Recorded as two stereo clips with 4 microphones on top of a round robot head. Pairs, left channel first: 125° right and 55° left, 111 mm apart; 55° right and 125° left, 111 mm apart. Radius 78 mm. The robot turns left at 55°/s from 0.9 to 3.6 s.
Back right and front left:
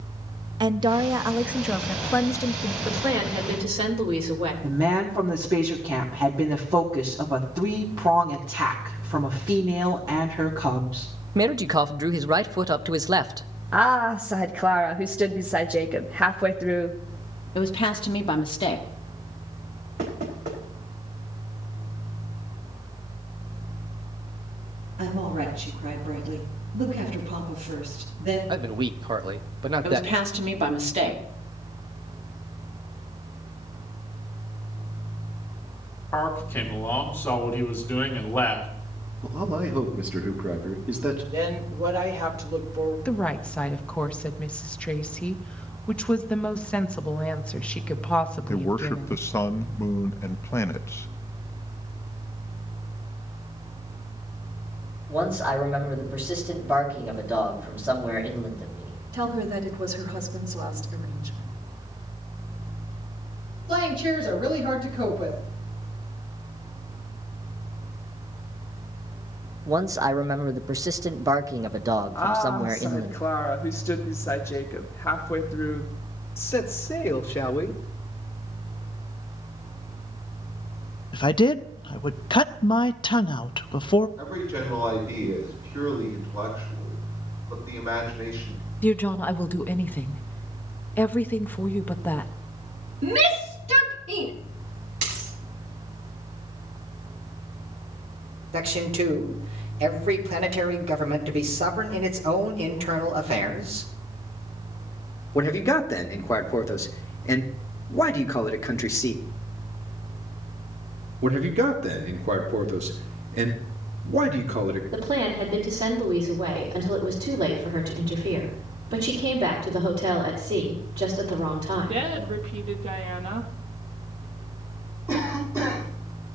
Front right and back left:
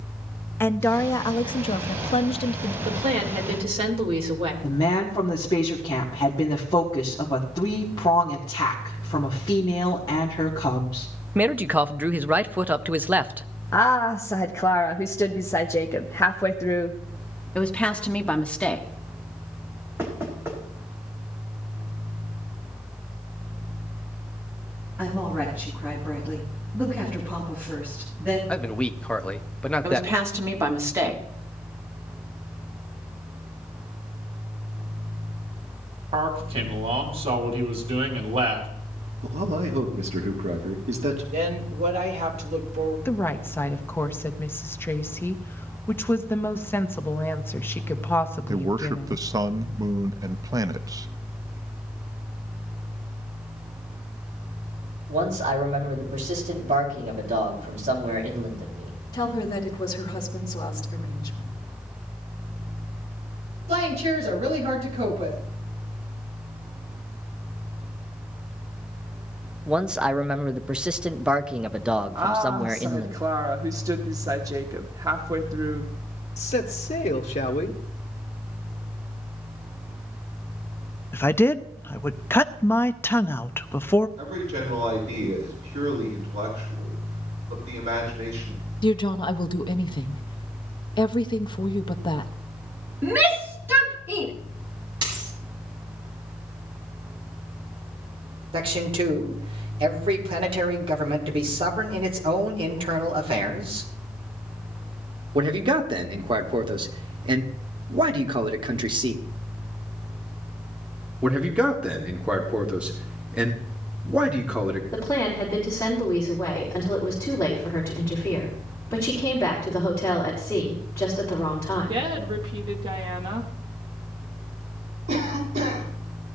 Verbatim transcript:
And Daria Alexandrovna plunged into the... The plan had been to send Louise away. The man from the Spacer camp had been the focus of a three-prong attack from a female and her cubs. Merdukov drew his right foot up to his left. Ah, sighed Clara, who stood beside Jacob, halfway through. It was passed to me by mistake. I'm all right, she cried brightly. Look after Papa first, then... I've been weak, partly, but not that... It was passed to me by mistake. Park came along, saw what he was doing, and left. Well, my hope, Mister Hoopcracker, is that... Then what I have to look for... The right side, of course, said Missus Tracy, which was the most sensible answer she could possibly They worship given. the sun, moon, and planets. Once I remember the persistent barking of a dog from somewhere inland of me. Tell her that it was her husband's last arrangement. Flying chairs are really hard to cope with. Once I remember the persistent barking of a dog from ah, somewhere inland. Ah, Clara, who stood beside Jacob, halfway through. Set sail, shall we? If I did, I would cut my tongue out before... Every general idea is purely intellectual, but the imagination... Dear John, I will do anything. Everything for you but that. Mister P! Section two. Every planetary government to be sovereign in its own internal affairs. What have you got then? Inquired Porthos. And why do you call it a country seat? What have you got then? Inquired Porthos. And why do you call it a... The plan had been to send Louise away until it was too late for her to interfere. But she came back to the hotel at sea, just at the wrong time. Dead, repeated Diana.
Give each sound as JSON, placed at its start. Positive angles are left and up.
{"t": 0.6, "sound": "a woman speaking", "azimuth_deg": 15, "distance_m": 0.7}
{"t": 2.9, "sound": "a woman speaking", "azimuth_deg": 135, "distance_m": 3.0}
{"t": 4.6, "sound": "a woman speaking", "azimuth_deg": 0, "distance_m": 1.8}
{"t": 11.3, "sound": "a man speaking", "azimuth_deg": 65, "distance_m": 0.7}
{"t": 13.7, "sound": "a woman speaking", "azimuth_deg": -15, "distance_m": 0.9}
{"t": 17.6, "sound": "a woman speaking", "azimuth_deg": -130, "distance_m": 0.9}
{"t": 20.0, "sound": "knocking", "azimuth_deg": 60, "distance_m": 4.5}
{"t": 25.0, "sound": "a woman speaking", "azimuth_deg": 50, "distance_m": 8.5}
{"t": 28.5, "sound": "a man speaking", "azimuth_deg": 25, "distance_m": 0.9}
{"t": 29.8, "sound": "a woman speaking", "azimuth_deg": 65, "distance_m": 2.0}
{"t": 36.1, "sound": "a man speaking", "azimuth_deg": 165, "distance_m": 2.0}
{"t": 39.2, "sound": "a man speaking", "azimuth_deg": 130, "distance_m": 1.9}
{"t": 41.3, "sound": "a woman speaking", "azimuth_deg": 115, "distance_m": 3.0}
{"t": 43.0, "sound": "a woman speaking", "azimuth_deg": -70, "distance_m": 1.0}
{"t": 48.5, "sound": "a man speaking", "azimuth_deg": 175, "distance_m": 0.7}
{"t": 55.1, "sound": "a man speaking", "azimuth_deg": 125, "distance_m": 4.5}
{"t": 59.1, "sound": "a woman speaking", "azimuth_deg": 5, "distance_m": 2.5}
{"t": 63.7, "sound": "a woman speaking", "azimuth_deg": 100, "distance_m": 10.0}
{"t": 69.7, "sound": "a man speaking", "azimuth_deg": 55, "distance_m": 0.7}
{"t": 72.2, "sound": "a woman speaking", "azimuth_deg": 175, "distance_m": 1.3}
{"t": 76.4, "sound": "a man speaking", "azimuth_deg": -60, "distance_m": 1.7}
{"t": 81.1, "sound": "a woman speaking", "azimuth_deg": -115, "distance_m": 0.6}
{"t": 84.2, "sound": "a man speaking", "azimuth_deg": 120, "distance_m": 4.0}
{"t": 88.8, "sound": "a woman speaking", "azimuth_deg": -60, "distance_m": 0.9}
{"t": 93.0, "sound": "a shout", "azimuth_deg": 55, "distance_m": 3.0}
{"t": 95.0, "sound": "a dropped coin", "azimuth_deg": 80, "distance_m": 5.0}
{"t": 98.5, "sound": "a man speaking", "azimuth_deg": 85, "distance_m": 2.5}
{"t": 105.3, "sound": "a man speaking", "azimuth_deg": 170, "distance_m": 1.3}
{"t": 111.2, "sound": "a man speaking", "azimuth_deg": 45, "distance_m": 1.6}
{"t": 114.9, "sound": "a woman speaking", "azimuth_deg": 15, "distance_m": 3.5}
{"t": 121.9, "sound": "a woman speaking", "azimuth_deg": 80, "distance_m": 2.5}
{"t": 125.1, "sound": "a cough", "azimuth_deg": 125, "distance_m": 10.0}